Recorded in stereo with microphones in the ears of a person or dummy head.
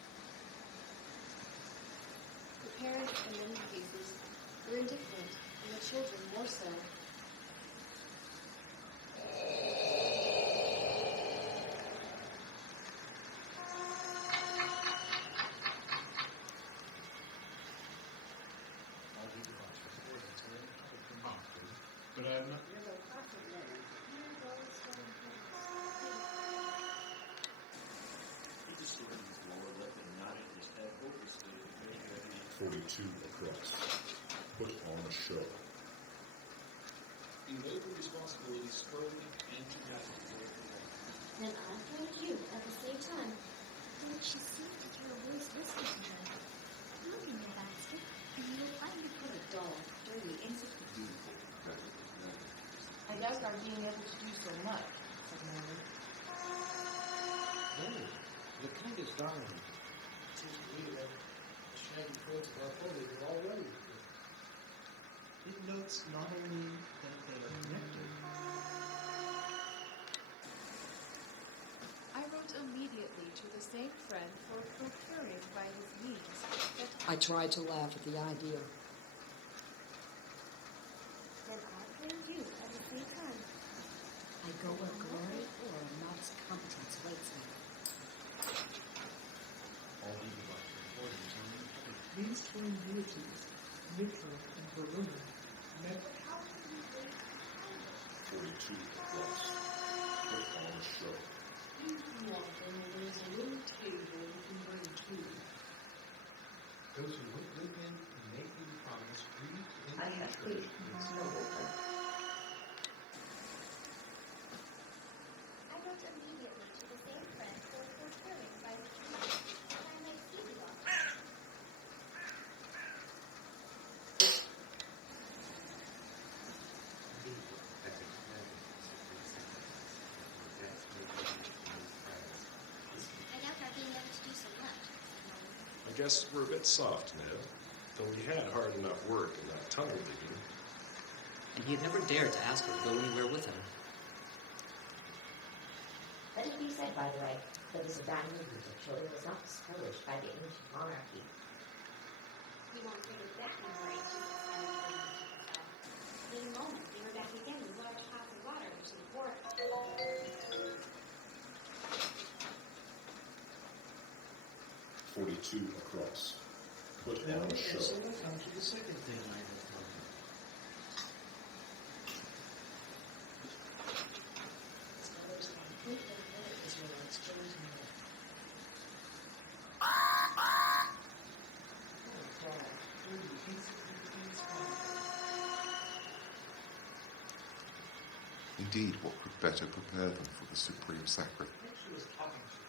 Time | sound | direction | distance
2.6 | a woman speaking | 50° left (ahead or behind) | 2.5 m
9.1 | breathing | 60° left (ahead or behind) | 2.5 m
14.3 | ticking | 75° right (ahead or behind) | 1.9 m
19.1 | a man speaking | 50° left (ahead or behind) | 1.5 m
21.2 | a man speaking | 70° left (ahead or behind) | 3 m
22.7 | a man speaking | 10° left (ahead or behind) | 0.9 m
24.1 | a woman speaking | 65° left (ahead or behind) | 2.5 m
28.7 | a man speaking | 55° left (ahead or behind) | 1.3 m
32.5 | a man speaking | 50° right (ahead or behind) | 0.6 m
37.5 | a man speaking | 60° left (ahead or behind) | 2 m
41.4 | a woman speaking | 25° right (ahead or behind) | 1.4 m
44.0 | a woman speaking | 75° right (ahead or behind) | 0.6 m
49.2 | a woman speaking | 45° left (ahead or behind) | 3 m
50.8 | a man speaking | 70° left (ahead or behind) | 2.5 m
53.1 | a woman speaking | 20° right (ahead or behind) | 1.0 m
57.8 | a man speaking | 35° right (ahead or behind) | 0.6 m
60.4 | a man speaking | 75° left (ahead or behind) | 1.2 m
65.5 | a man speaking | 70° right (ahead or behind) | 0.8 m
67.5 | a guitar | 75° left (ahead or behind) | 2 m
72.1 | a woman speaking | 80° left | 0.5 m
77.1 | a woman speaking | 35° left (ahead or behind) | 0.5 m
81.5 | a woman speaking | 10° right (ahead or behind) | 0.7 m
84.4 | a woman speaking | 50° left (ahead or behind) | 0.6 m
87.8 | a bell | 55° left (ahead or behind) | 0.9 m
90.0 | a man speaking | 25° right (ahead or behind) | 1.0 m
92.1 | a woman speaking | 50° right (ahead or behind) | 1.0 m
96.0 | a woman speaking | 40° right (ahead or behind) | 1.0 m
98.2 | a man speaking | 70° right (ahead or behind) | 1.1 m
101.8 | a woman speaking | 50° left (ahead or behind) | 2 m
106.9 | a man speaking | 70° left (ahead or behind) | 3 m
110.0 | a woman speaking | 15° left (ahead or behind) | 1.2 m
115.7 | a woman speaking | 30° left (ahead or behind) | 2 m
120.8 | a bird | 20° right (ahead or behind) | 1.4 m
124.2 | a snare drum | 45° right (ahead or behind) | 0.8 m
127.1 | a man speaking | 65° left (ahead or behind) | 1.7 m
133.3 | a woman speaking | 45° left (ahead or behind) | 0.7 m
135.8 | a man speaking | 55° left (ahead or behind) | 0.7 m
141.5 | a man speaking | 65° left (ahead or behind) | 0.7 m
146.3 | a woman speaking | 60° left (ahead or behind) | 1.1 m
152.7 | a woman speaking | 10° left (ahead or behind) | 1.5 m
159.4 | a ringtone | 35° left (ahead or behind) | 2.5 m
165.1 | a man speaking | 25° left (ahead or behind) | 1.2 m
167.2 | a man speaking | 40° left (ahead or behind) | 2.5 m
170.9 | chewing | 5° left (ahead or behind) | 1.5 m
175.0 | a woman speaking | 40° left (ahead or behind) | 2.5 m
179.8 | an alarm | 10° left (ahead or behind) | 0.7 m
182.0 | a woman speaking | 80° left | 2 m
188.6 | a man speaking | 50° left (ahead or behind) | 0.5 m
191.6 | a man speaking | 60° left (ahead or behind) | 2.5 m